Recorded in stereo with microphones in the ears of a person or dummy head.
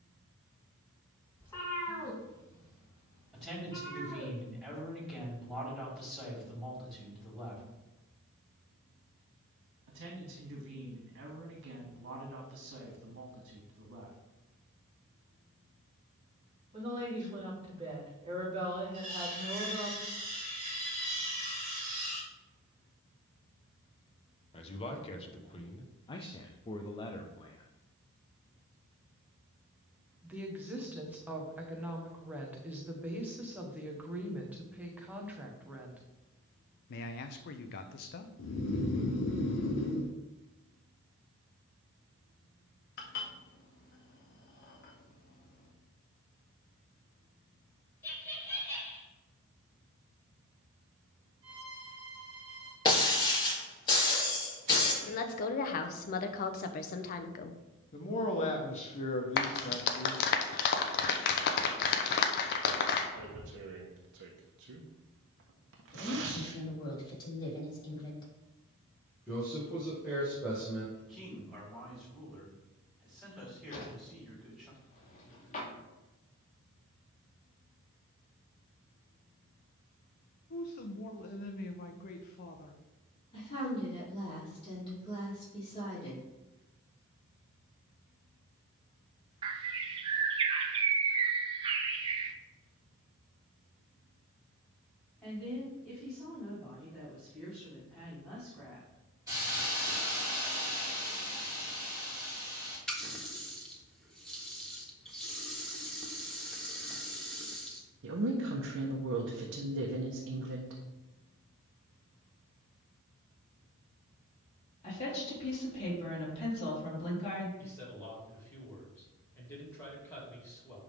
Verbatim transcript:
Attendants intervened and ever and again blotted out the sight of the multitude to the left. Attendants intervened and ever and again blotted out the sight of the multitude to the left. When the ladies went up to bed, Arabella had had no other opportunity. As you like, answered the queen. I stand for the latter plan. The existence of economic rent is the basis of the agreement to pay contract rent. May I ask where you got the stuff? Let's go to the house. Mother called supper some time ago. The moral atmosphere of these countries. Libertarian, take two. What country in the world fit to live in is England? Joseph was a fair specimen. The king, our wise ruler, has sent us here to see your good child. Who's the mortal enemy of my great father? I found it at last, and a glass beside it. And then, if he saw nobody that was fiercer than Patty Muskrat. The only country in the world fit to live in is England. I fetched a piece of paper and a pencil from Blinkard. He said a lot in a few words, and didn't try to cut me swell.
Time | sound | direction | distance
1.4 | a cat meowing | 15° left (ahead or behind) | 3 m
3.3 | a man speaking | 5° right (ahead or behind) | 4 m
9.9 | a man speaking | 65° right (ahead or behind) | 2 m
16.7 | a woman speaking | 30° right (ahead or behind) | 3.5 m
18.9 | cutlery clinking | 45° right (ahead or behind) | 3 m
24.5 | a man speaking | 30° left (ahead or behind) | 1.2 m
26.1 | a man speaking | 25° left (ahead or behind) | 0.5 m
30.2 | a woman speaking | 10° right (ahead or behind) | 1.3 m
36.9 | a man speaking | 55° left (ahead or behind) | 0.7 m
38.4 | snoring | 80° left | 1.0 m
43.0 | dishes clattering | 50° left (ahead or behind) | 1.3 m
48.0 | laughter | 10° left (ahead or behind) | 4 m
51.4 | a violin | 30° right (ahead or behind) | 3.5 m
52.9 | breaking glass | 25° left (ahead or behind) | 3 m
55.0 | a woman speaking | 50° left (ahead or behind) | 0.8 m
57.9 | a man speaking | 40° left (ahead or behind) | 1.3 m
59.4 | a clap | 55° left (ahead or behind) | 0.8 m
63.1 | tearing paper | 65° right (ahead or behind) | 1.3 m
65.9 | a woman speaking | 20° left (ahead or behind) | 3.5 m
69.3 | a man speaking | 10° right (ahead or behind) | 2 m
71.0 | a man speaking | centre (ahead or behind) | 3.5 m
73.7 | a drawer | 40° left (ahead or behind) | 2 m
80.5 | a woman speaking | 45° left (ahead or behind) | 1.0 m
83.3 | a woman speaking | 30° left (ahead or behind) | 3.5 m
89.4 | a bird | 35° right (ahead or behind) | 0.8 m
95.2 | a woman speaking | 10° left (ahead or behind) | 2.5 m
99.3 | a hiss | 15° right (ahead or behind) | 3.5 m
102.9 | a running tap | centre (ahead or behind) | 1.5 m
108.0 | a woman speaking | 70° right (ahead or behind) | 1.3 m
114.8 | a woman speaking | 30° left (ahead or behind) | 2.5 m
117.6 | a man speaking | 10° left (ahead or behind) | 2.5 m